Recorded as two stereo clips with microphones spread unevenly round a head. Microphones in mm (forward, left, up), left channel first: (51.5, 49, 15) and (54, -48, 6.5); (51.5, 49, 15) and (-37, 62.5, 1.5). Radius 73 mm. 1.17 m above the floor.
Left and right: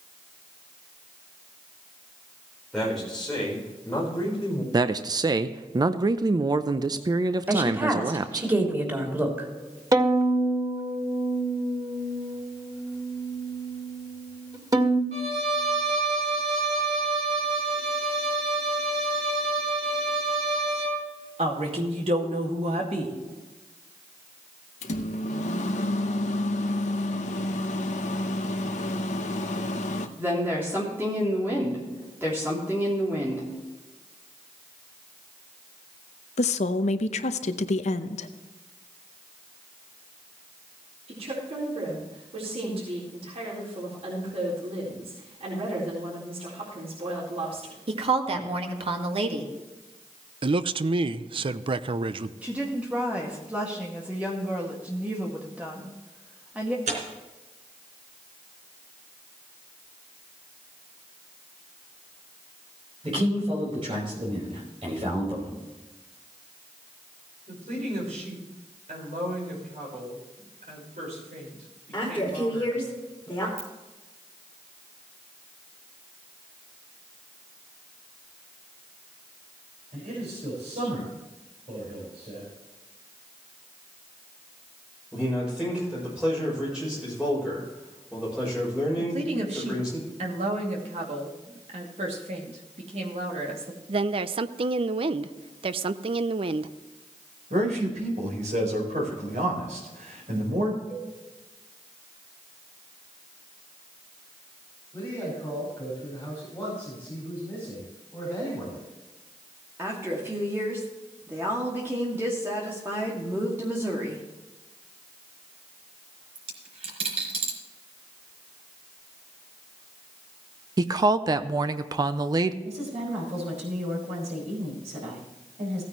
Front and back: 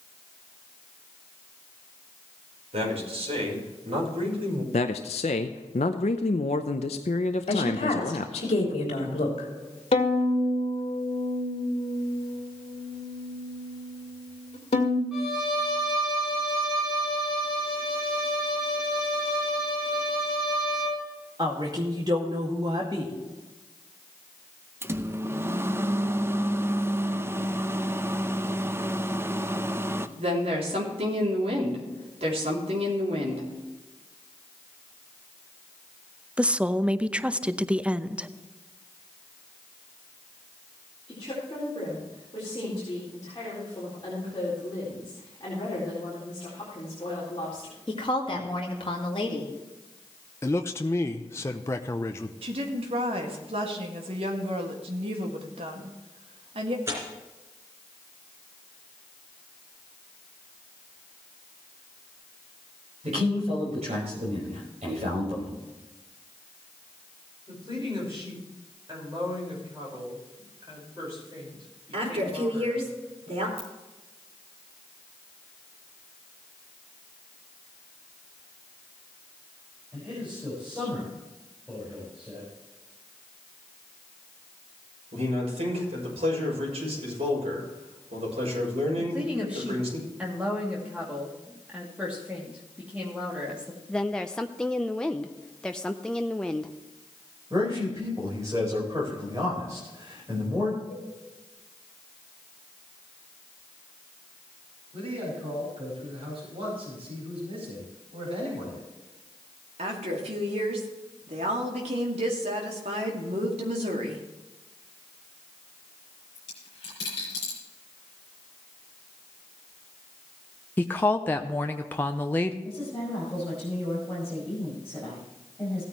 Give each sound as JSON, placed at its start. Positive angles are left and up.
{"t": 2.7, "sound": "a man speaking", "azimuth_deg": 180, "distance_m": 4.5}
{"t": 4.7, "sound": "a man speaking", "azimuth_deg": -40, "distance_m": 0.5}
{"t": 7.5, "sound": "a woman speaking", "azimuth_deg": -30, "distance_m": 3.0}
{"t": 9.9, "sound": "a violin", "azimuth_deg": -35, "distance_m": 2.0}
{"t": 15.1, "sound": "a violin", "azimuth_deg": -100, "distance_m": 3.5}
{"t": 21.4, "sound": "a woman speaking", "azimuth_deg": -130, "distance_m": 2.0}
{"t": 24.8, "sound": "a microwave", "azimuth_deg": 110, "distance_m": 0.8}
{"t": 30.2, "sound": "a woman speaking", "azimuth_deg": -165, "distance_m": 3.0}
{"t": 36.4, "sound": "a woman speaking", "azimuth_deg": 95, "distance_m": 0.7}
{"t": 41.1, "sound": "a woman speaking", "azimuth_deg": -75, "distance_m": 4.0}
{"t": 47.9, "sound": "a woman speaking", "azimuth_deg": -70, "distance_m": 1.8}
{"t": 50.4, "sound": "a man speaking", "azimuth_deg": -80, "distance_m": 0.6}
{"t": 52.4, "sound": "a woman speaking", "azimuth_deg": -170, "distance_m": 1.9}
{"t": 56.9, "sound": "tearing paper", "azimuth_deg": -110, "distance_m": 3.0}
{"t": 63.0, "sound": "a man speaking", "azimuth_deg": -145, "distance_m": 5.0}
{"t": 67.5, "sound": "a woman speaking", "azimuth_deg": -120, "distance_m": 5.0}
{"t": 71.9, "sound": "a woman speaking", "azimuth_deg": 170, "distance_m": 5.0}
{"t": 73.6, "sound": "a ringtone", "azimuth_deg": -140, "distance_m": 5.0}
{"t": 79.9, "sound": "a man speaking", "azimuth_deg": -105, "distance_m": 5.0}
{"t": 85.1, "sound": "a man speaking", "azimuth_deg": -175, "distance_m": 6.0}
{"t": 89.0, "sound": "a woman speaking", "azimuth_deg": -110, "distance_m": 2.5}
{"t": 93.9, "sound": "a woman speaking", "azimuth_deg": -95, "distance_m": 0.5}
{"t": 97.5, "sound": "a man speaking", "azimuth_deg": -115, "distance_m": 4.0}
{"t": 100.9, "sound": "a cowbell", "azimuth_deg": -115, "distance_m": 6.0}
{"t": 104.9, "sound": "a man speaking", "azimuth_deg": 165, "distance_m": 5.0}
{"t": 109.8, "sound": "a woman speaking", "azimuth_deg": -165, "distance_m": 2.0}
{"t": 116.3, "sound": "a dropped coin", "azimuth_deg": -70, "distance_m": 4.0}
{"t": 120.8, "sound": "a woman speaking", "azimuth_deg": -85, "distance_m": 0.6}
{"t": 122.6, "sound": "a woman speaking", "azimuth_deg": -95, "distance_m": 5.5}